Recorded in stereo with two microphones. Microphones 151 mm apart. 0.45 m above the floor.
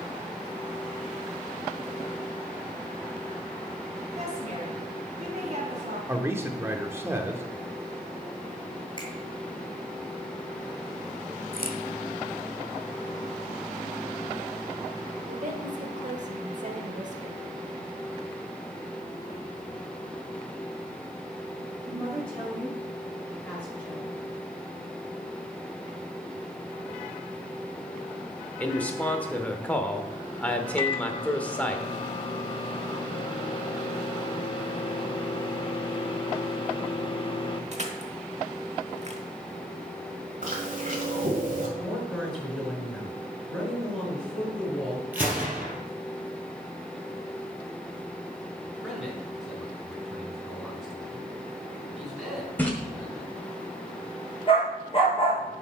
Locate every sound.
4.1 s a woman speaking: 50° right (ahead or behind), 3 m
6.1 s a man speaking: 15° right (ahead or behind), 0.8 m
9.0 s a finger snap: 30° left (ahead or behind), 2.5 m
11.5 s a crack: 70° left (ahead or behind), 0.8 m
15.3 s a woman speaking: 55° right (ahead or behind), 1.2 m
21.8 s a woman speaking: 5° left (ahead or behind), 2 m
28.6 s a man speaking: 10° left (ahead or behind), 0.9 m
30.8 s a microwave: 35° left (ahead or behind), 0.6 m
37.7 s crushing: 45° right (ahead or behind), 1.0 m
40.4 s chewing: 60° right (ahead or behind), 2 m
41.8 s a woman speaking: centre (ahead or behind), 4 m
45.1 s a gunshot: 10° right (ahead or behind), 2.5 m
48.8 s a man speaking: centre (ahead or behind), 4 m
52.6 s a splash: 10° left (ahead or behind), 1.9 m
54.5 s a dog barking: 35° left (ahead or behind), 2.5 m